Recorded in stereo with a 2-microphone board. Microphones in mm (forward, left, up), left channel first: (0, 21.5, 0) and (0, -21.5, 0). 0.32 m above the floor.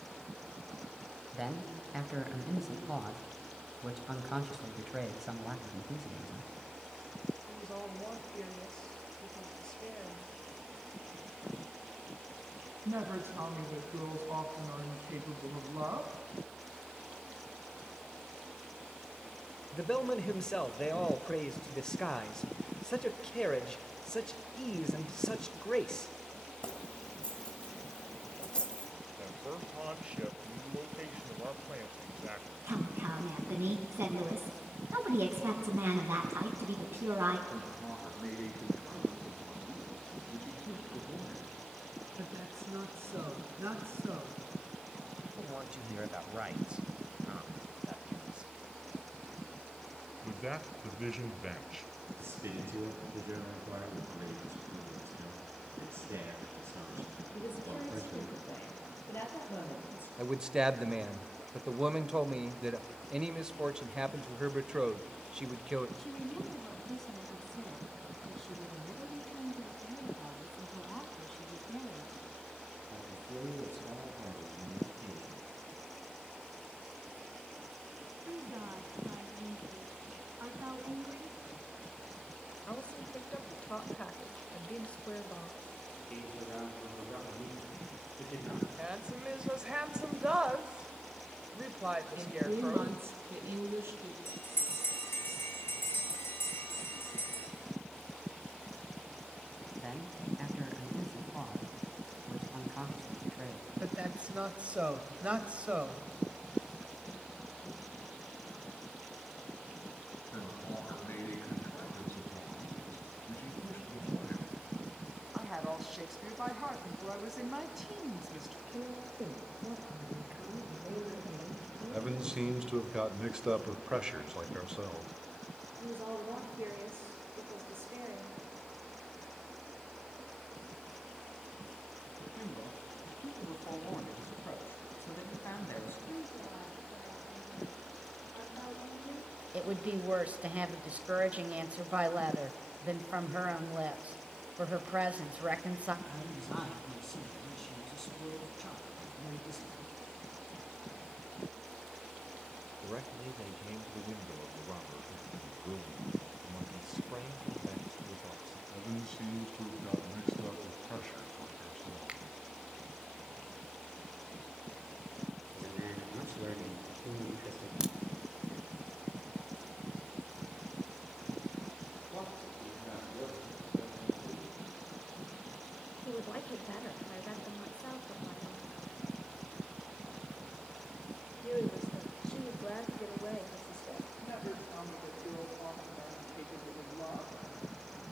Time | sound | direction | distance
1.3 | a man speaking | 5° right (ahead or behind) | 2 m
7.5 | a woman speaking | 20° left (ahead or behind) | 1.6 m
12.8 | a woman speaking | 65° right (ahead or behind) | 2 m
19.7 | a man speaking | 15° left (ahead or behind) | 1.1 m
26.6 | keys jangling | 25° left (ahead or behind) | 1.2 m
29.2 | a man speaking | 30° right (ahead or behind) | 1.3 m
32.6 | a woman speaking | 65° right (ahead or behind) | 4 m
37.5 | a man speaking | 10° left (ahead or behind) | 3.5 m
42.2 | a man speaking | 70° right (ahead or behind) | 3.5 m
45.2 | a man speaking | 25° right (ahead or behind) | 1.4 m
50.2 | a man speaking | 10° right (ahead or behind) | 1.0 m
52.2 | a man speaking | 75° right (ahead or behind) | 3.5 m
57.3 | a woman speaking | 55° left (ahead or behind) | 6 m
60.2 | a man speaking | 20° right (ahead or behind) | 1.0 m
66.0 | a woman speaking | 10° left (ahead or behind) | 3 m
72.9 | a man speaking | 60° right (ahead or behind) | 6.5 m
78.2 | a woman speaking | 50° right (ahead or behind) | 3 m
82.7 | a woman speaking | 30° left (ahead or behind) | 1.5 m
86.0 | a man speaking | 20° left (ahead or behind) | 7.5 m
88.8 | a woman speaking | 20° right (ahead or behind) | 1.4 m
92.2 | a woman speaking | 70° right (ahead or behind) | 4.5 m
94.2 | a bell | 80° left | 7 m
99.8 | a man speaking | 5° right (ahead or behind) | 2.5 m
103.8 | a man speaking | 30° right (ahead or behind) | 1.8 m
110.3 | a man speaking | 60° left (ahead or behind) | 5.5 m
115.3 | a woman speaking | 5° right (ahead or behind) | 2 m
118.7 | a woman speaking | 40° right (ahead or behind) | 4.5 m
121.9 | a man speaking | 20° right (ahead or behind) | 1.2 m
125.8 | a woman speaking | 60° right (ahead or behind) | 4.5 m
132.1 | a man speaking | 60° left (ahead or behind) | 3 m
136.1 | a woman speaking | 80° left | 6.5 m
139.5 | a woman speaking | 35° right (ahead or behind) | 1.1 m
146.1 | a man speaking | 5° left (ahead or behind) | 3.5 m
152.8 | a man speaking | 15° right (ahead or behind) | 0.9 m
158.7 | a man speaking | 10° left (ahead or behind) | 1.5 m
162.1 | a finger snap | 30° right (ahead or behind) | 1.0 m
165.5 | a man speaking | 80° right | 4.5 m
167.8 | a crack | 15° right (ahead or behind) | 1.1 m
172.1 | a man speaking | 25° left (ahead or behind) | 8.5 m
176.1 | a woman speaking | 30° left (ahead or behind) | 1.4 m
181.4 | a woman speaking | 20° left (ahead or behind) | 1.5 m
184.2 | a woman speaking | 70° left (ahead or behind) | 5.5 m